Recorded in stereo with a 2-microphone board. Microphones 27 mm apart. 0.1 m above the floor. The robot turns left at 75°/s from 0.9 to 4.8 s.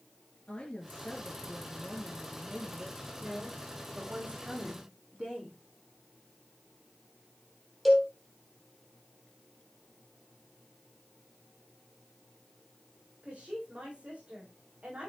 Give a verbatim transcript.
I know several young men in the neighborhood. No, but one's coming. Dave. Cause she's my sister, and I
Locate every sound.
0.5 s a woman speaking: 65° left, 2.5 m; by 3.1 s 100° right, 2.5 m
3.2 s a woman speaking: 25° right, 6 m; by 5.5 s 145° right, 6 m
7.8 s a cowbell: 5° right (ahead or behind), 3.5 m
13.2 s a woman speaking: 55° right (ahead or behind), 8 m